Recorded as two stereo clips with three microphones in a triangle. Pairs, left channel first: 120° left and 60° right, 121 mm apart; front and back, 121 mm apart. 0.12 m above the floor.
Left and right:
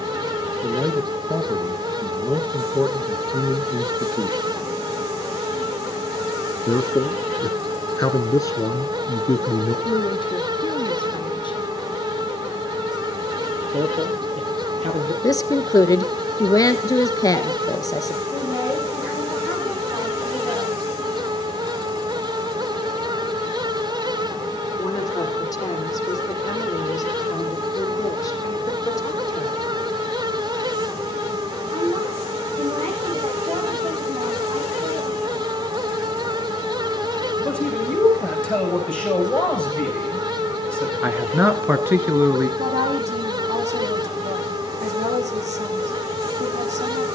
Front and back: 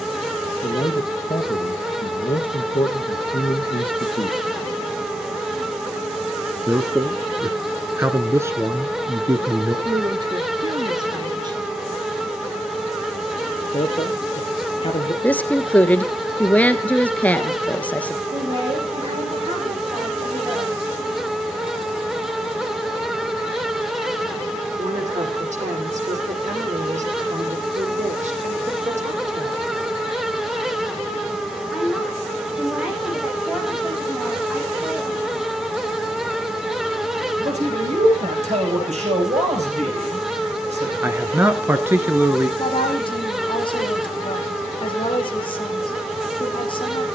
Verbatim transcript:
The largest property and most important of human institutions. Therefore, if having this one, you give me no... You want to appeal this knowledge. Therefore, if having this... This concluded, he went to his patent place. I said, one of her pretends was that Emily was abundantly rich and could protect her. I must. In writing that whoever takes my advice will. But even you can't tell what the show was, Vivi. I have not particularly... But I do also want to learn, as well as his sons, who have so much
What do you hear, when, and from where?
0.6 s a man speaking: 15° left, 1.9 m
6.7 s a man speaking: 135° left, 1.2 m
9.8 s a woman speaking: 145° left, 1.7 m
13.7 s a man speaking: 35° right, 3.5 m
15.2 s a woman speaking: 75° left, 1.6 m
18.3 s a woman speaking: 125° right, 8.5 m
24.8 s a woman speaking: straight behind, 6.5 m
31.7 s a woman speaking: 95° right, 6.5 m
37.4 s a man speaking: 155° right, 9 m
41.0 s a man speaking: 120° right, 1.6 m
42.6 s a woman speaking: 45° right, 5 m